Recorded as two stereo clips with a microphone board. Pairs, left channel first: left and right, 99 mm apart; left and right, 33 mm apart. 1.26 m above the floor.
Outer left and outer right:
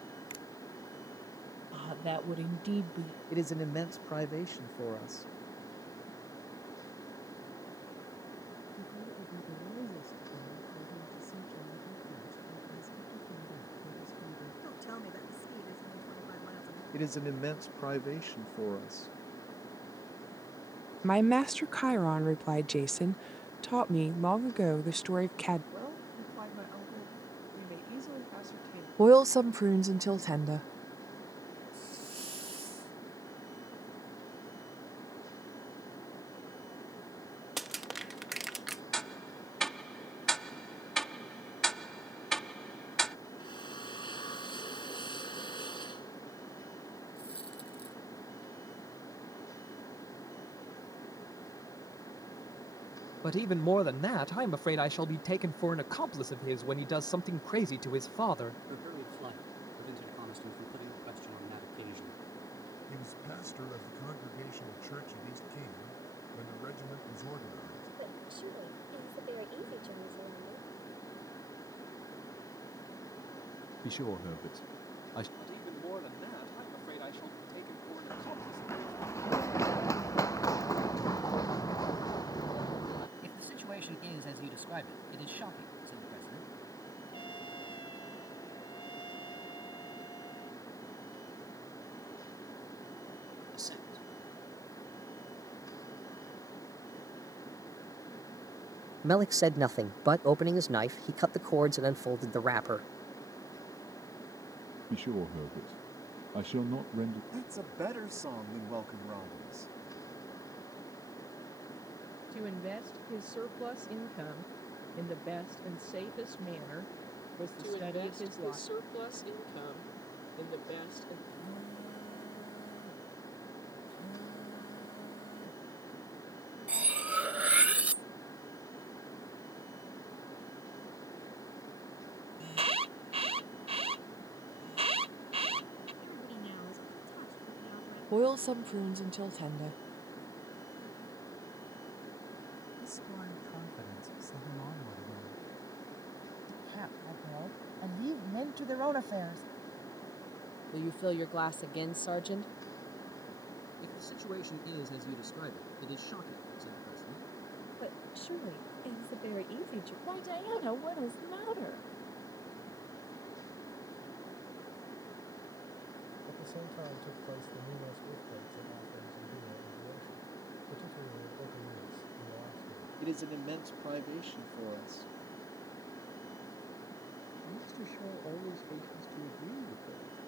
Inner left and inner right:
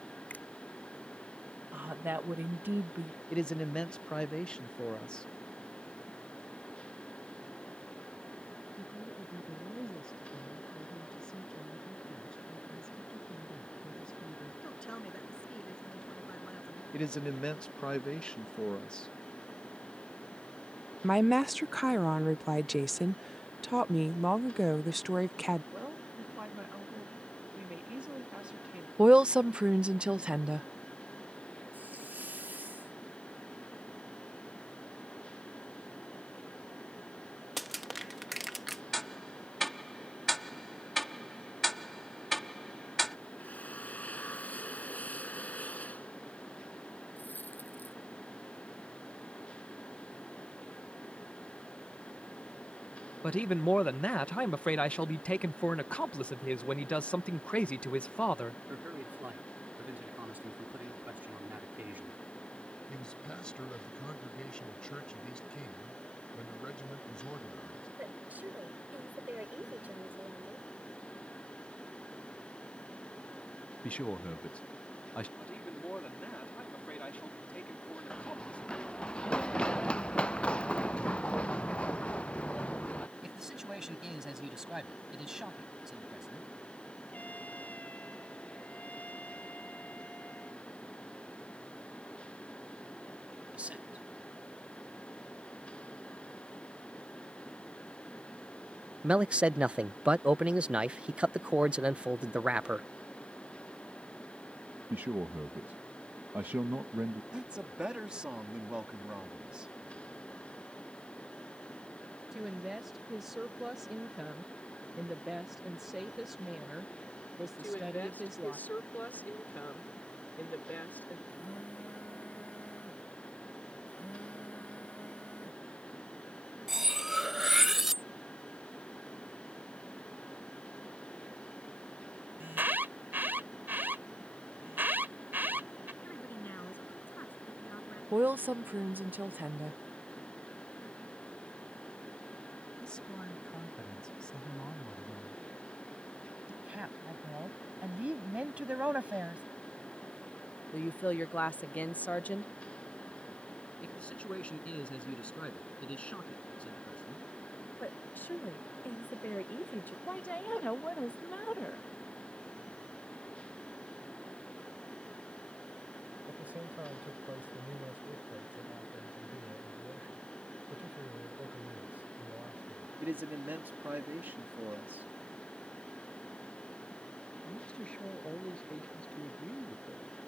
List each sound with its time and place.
0.3 s a finger snap: 65° left (ahead or behind)
1.7 s a woman speaking: 85° right
3.3 s a man speaking: 30° left (ahead or behind)
8.8 s a woman speaking: 25° left (ahead or behind)
14.6 s a woman speaking: 25° left (ahead or behind)
16.9 s a man speaking: 30° left (ahead or behind)
21.0 s a woman speaking: 5° left (ahead or behind)
25.7 s a woman speaking: 40° right (ahead or behind)
29.0 s a woman speaking: 35° right (ahead or behind)
31.7 s a hiss: 80° right
37.6 s crushing: 5° right (ahead or behind)
38.9 s ticking: 5° left (ahead or behind)
43.4 s a drill: 50° left (ahead or behind)
47.2 s a dropped coin: 70° left (ahead or behind)
53.2 s a man speaking: 40° left (ahead or behind)
58.7 s a man speaking: 70° right (ahead or behind)
62.9 s a man speaking: 25° left (ahead or behind)
68.0 s a woman speaking: 60° right (ahead or behind)
73.8 s a man speaking: 45° left (ahead or behind)
75.4 s a man speaking: 45° left (ahead or behind)
78.1 s running footsteps: 25° left (ahead or behind); by 83.1 s 40° left (ahead or behind)
83.2 s a man speaking: 15° right (ahead or behind)
87.1 s a trumpet: 55° left (ahead or behind)
93.5 s a man speaking: 40° right (ahead or behind)
99.0 s a man speaking: 35° right (ahead or behind)
104.9 s a man speaking: 85° right
107.3 s a man speaking: 30° right (ahead or behind)
112.3 s a woman speaking: 10° right (ahead or behind)
117.6 s a woman speaking: 65° left (ahead or behind)
121.3 s a phone buzzing: 65° left (ahead or behind)
126.7 s cutlery clinking: 10° right (ahead or behind)
132.4 s an alarm: 85° right
136.0 s a woman speaking: 70° left (ahead or behind)
138.1 s a woman speaking: 70° right (ahead or behind)
142.8 s a man speaking: 25° left (ahead or behind)
146.5 s a woman speaking: 45° right (ahead or behind)
150.7 s a woman speaking: 55° left (ahead or behind)
153.8 s a man speaking: 40° left (ahead or behind)
157.8 s a woman speaking: 70° left (ahead or behind)
160.1 s a woman speaking: 45° left (ahead or behind)
166.3 s a man speaking: 55° right (ahead or behind)
173.0 s a man speaking: 80° right
177.4 s a man speaking: 35° left (ahead or behind)